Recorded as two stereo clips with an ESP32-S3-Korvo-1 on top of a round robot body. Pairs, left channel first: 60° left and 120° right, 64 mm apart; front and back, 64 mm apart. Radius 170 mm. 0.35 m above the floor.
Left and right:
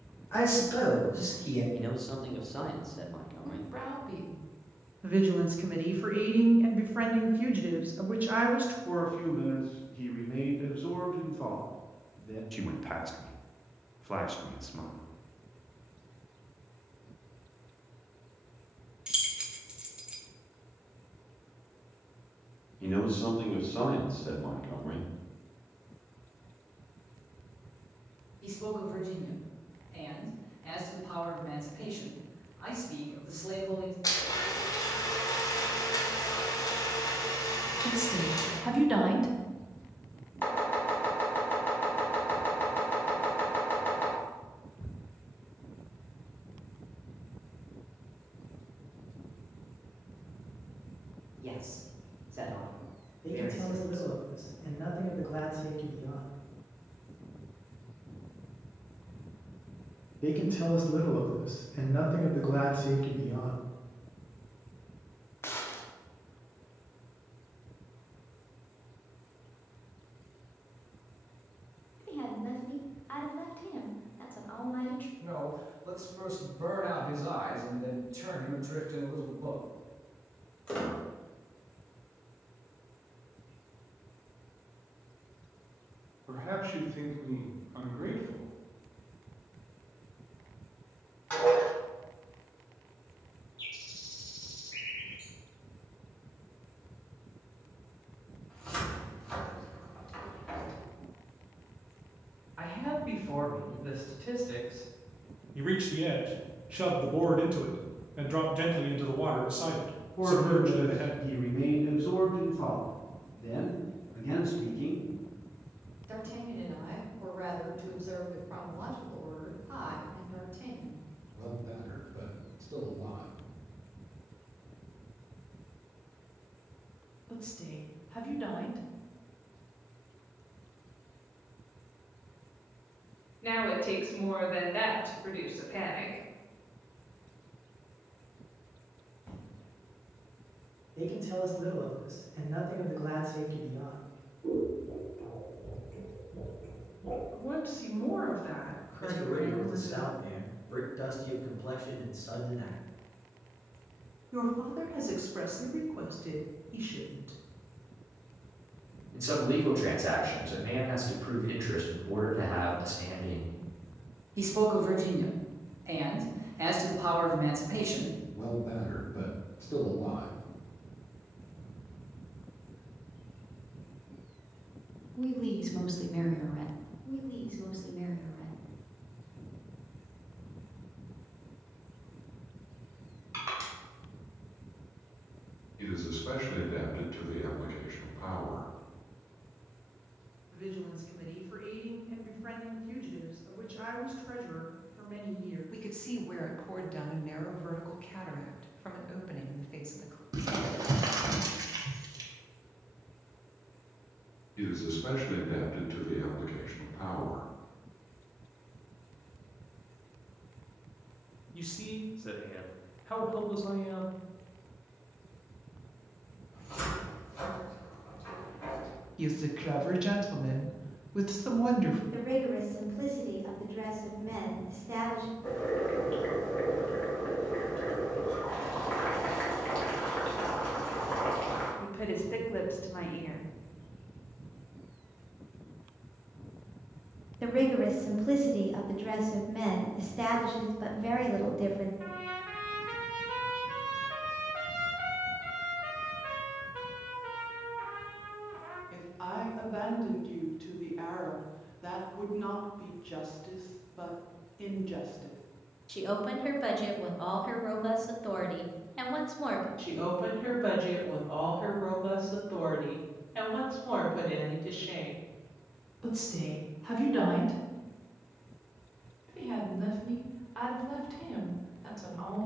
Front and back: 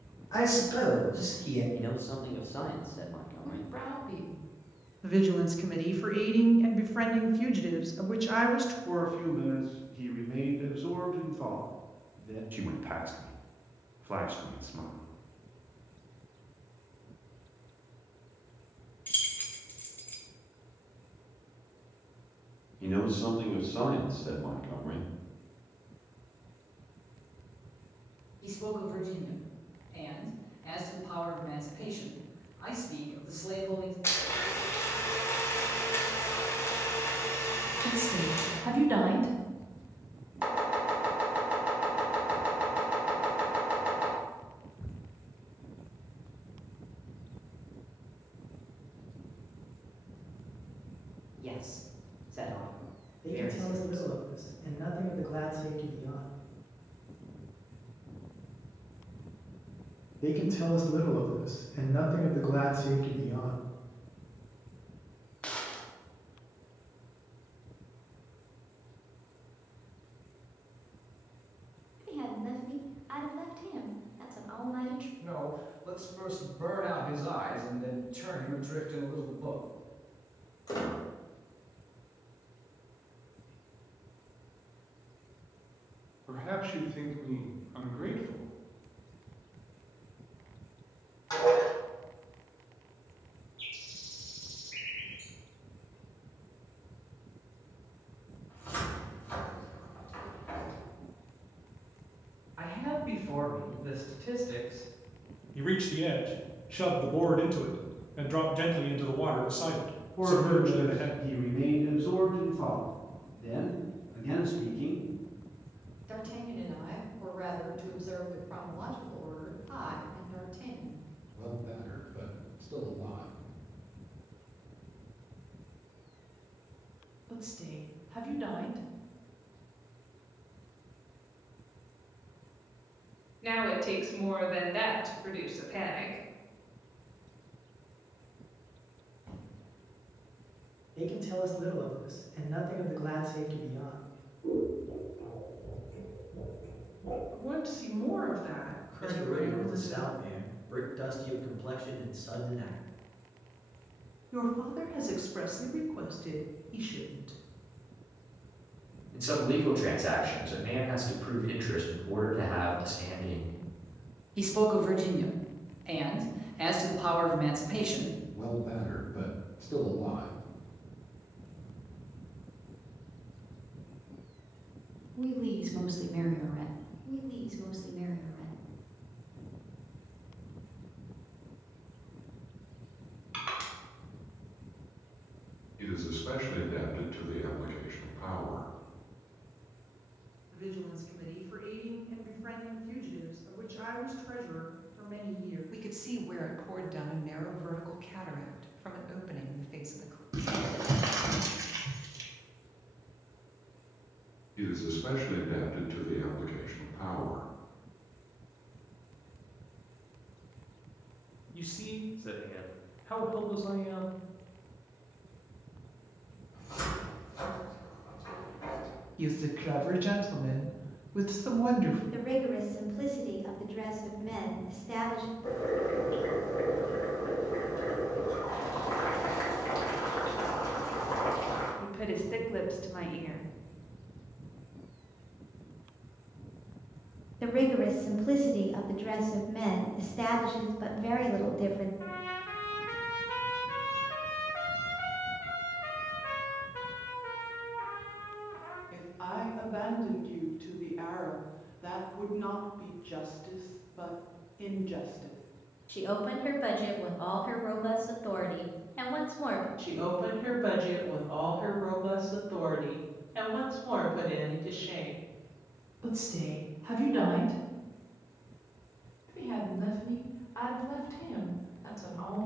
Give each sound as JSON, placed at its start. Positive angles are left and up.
{"t": 0.3, "sound": "a man speaking", "azimuth_deg": 10, "distance_m": 1.9}
{"t": 1.7, "sound": "a man speaking", "azimuth_deg": -20, "distance_m": 0.9}
{"t": 3.4, "sound": "a woman speaking", "azimuth_deg": -40, "distance_m": 1.1}
{"t": 5.0, "sound": "a woman speaking", "azimuth_deg": -95, "distance_m": 0.8}
{"t": 8.8, "sound": "a man speaking", "azimuth_deg": 110, "distance_m": 1.1}
{"t": 12.5, "sound": "a man speaking", "azimuth_deg": 145, "distance_m": 0.9}
{"t": 19.1, "sound": "keys jangling", "azimuth_deg": -50, "distance_m": 0.8}
{"t": 22.8, "sound": "a man speaking", "azimuth_deg": 25, "distance_m": 1.3}
{"t": 28.4, "sound": "a man speaking", "azimuth_deg": 0, "distance_m": 1.8}
{"t": 34.0, "sound": "a blender", "azimuth_deg": 50, "distance_m": 0.7}
{"t": 37.8, "sound": "a woman speaking", "azimuth_deg": 165, "distance_m": 1.0}
{"t": 40.4, "sound": "chopping", "azimuth_deg": 115, "distance_m": 1.5}
{"t": 44.8, "sound": "ticking", "azimuth_deg": 60, "distance_m": 0.8}
{"t": 51.4, "sound": "a man speaking", "azimuth_deg": -120, "distance_m": 1.5}
{"t": 53.2, "sound": "a man speaking", "azimuth_deg": 30, "distance_m": 1.9}
{"t": 60.2, "sound": "a man speaking", "azimuth_deg": 5, "distance_m": 1.0}
{"t": 65.4, "sound": "a gunshot", "azimuth_deg": 60, "distance_m": 0.6}
{"t": 72.0, "sound": "a woman speaking", "azimuth_deg": 115, "distance_m": 1.2}
{"t": 75.2, "sound": "a man speaking", "azimuth_deg": -110, "distance_m": 1.7}
{"t": 80.7, "sound": "a squeak", "azimuth_deg": -15, "distance_m": 1.1}
{"t": 86.3, "sound": "a man speaking", "azimuth_deg": -110, "distance_m": 1.1}
{"t": 91.3, "sound": "dishes clattering", "azimuth_deg": -5, "distance_m": 1.8}
{"t": 93.6, "sound": "a bird", "azimuth_deg": 55, "distance_m": 1.5}
{"t": 98.5, "sound": "a cupboard door", "azimuth_deg": -10, "distance_m": 1.3}
{"t": 102.6, "sound": "a man speaking", "azimuth_deg": 175, "distance_m": 1.6}
{"t": 105.5, "sound": "a man speaking", "azimuth_deg": -65, "distance_m": 0.9}
{"t": 110.2, "sound": "a man speaking", "azimuth_deg": 70, "distance_m": 1.8}
{"t": 116.1, "sound": "a woman speaking", "azimuth_deg": -130, "distance_m": 1.6}
{"t": 121.3, "sound": "a man speaking", "azimuth_deg": -125, "distance_m": 1.4}
{"t": 127.3, "sound": "a woman speaking", "azimuth_deg": 115, "distance_m": 1.2}
{"t": 133.4, "sound": "a woman speaking", "azimuth_deg": 95, "distance_m": 1.6}
{"t": 139.3, "sound": "an explosion", "azimuth_deg": 120, "distance_m": 1.5}
{"t": 141.0, "sound": "a man speaking", "azimuth_deg": -100, "distance_m": 1.6}
{"t": 144.4, "sound": "scissors", "azimuth_deg": -20, "distance_m": 1.8}
{"t": 147.3, "sound": "a woman speaking", "azimuth_deg": 70, "distance_m": 1.4}
{"t": 149.0, "sound": "a man speaking", "azimuth_deg": 80, "distance_m": 1.5}
{"t": 154.3, "sound": "a woman speaking", "azimuth_deg": -130, "distance_m": 1.3}
{"t": 159.1, "sound": "a man speaking", "azimuth_deg": -135, "distance_m": 1.8}
{"t": 164.4, "sound": "a man speaking", "azimuth_deg": -105, "distance_m": 1.1}
{"t": 168.3, "sound": "a man speaking", "azimuth_deg": 30, "distance_m": 1.1}
{"t": 175.2, "sound": "a woman speaking", "azimuth_deg": 135, "distance_m": 1.0}
{"t": 177.0, "sound": "a woman speaking", "azimuth_deg": 105, "distance_m": 1.6}
{"t": 183.3, "sound": "crushing", "azimuth_deg": -115, "distance_m": 1.8}
{"t": 185.8, "sound": "a man speaking", "azimuth_deg": 45, "distance_m": 2.0}
{"t": 190.5, "sound": "a woman speaking", "azimuth_deg": 180, "distance_m": 1.3}
{"t": 195.7, "sound": "a woman speaking", "azimuth_deg": 110, "distance_m": 1.0}
{"t": 200.3, "sound": "crumpling", "azimuth_deg": -145, "distance_m": 0.6}
{"t": 204.6, "sound": "a man speaking", "azimuth_deg": 30, "distance_m": 1.6}
{"t": 211.5, "sound": "a man speaking", "azimuth_deg": 5, "distance_m": 0.8}
{"t": 216.5, "sound": "a cupboard door", "azimuth_deg": -5, "distance_m": 1.5}
{"t": 219.2, "sound": "a woman speaking", "azimuth_deg": 170, "distance_m": 0.9}
{"t": 222.1, "sound": "a woman speaking", "azimuth_deg": -95, "distance_m": 1.3}
{"t": 225.4, "sound": "boiling", "azimuth_deg": -15, "distance_m": 1.3}
{"t": 231.8, "sound": "a woman speaking", "azimuth_deg": 50, "distance_m": 0.9}
{"t": 237.4, "sound": "a woman speaking", "azimuth_deg": -55, "distance_m": 0.8}
{"t": 242.0, "sound": "a trumpet", "azimuth_deg": -50, "distance_m": 0.7}
{"t": 248.9, "sound": "a woman speaking", "azimuth_deg": -10, "distance_m": 1.3}
{"t": 255.9, "sound": "a woman speaking", "azimuth_deg": -20, "distance_m": 0.9}
{"t": 259.8, "sound": "a woman speaking", "azimuth_deg": 130, "distance_m": 1.6}
{"t": 266.0, "sound": "a woman speaking", "azimuth_deg": 155, "distance_m": 1.9}
{"t": 269.3, "sound": "a woman speaking", "azimuth_deg": -25, "distance_m": 1.5}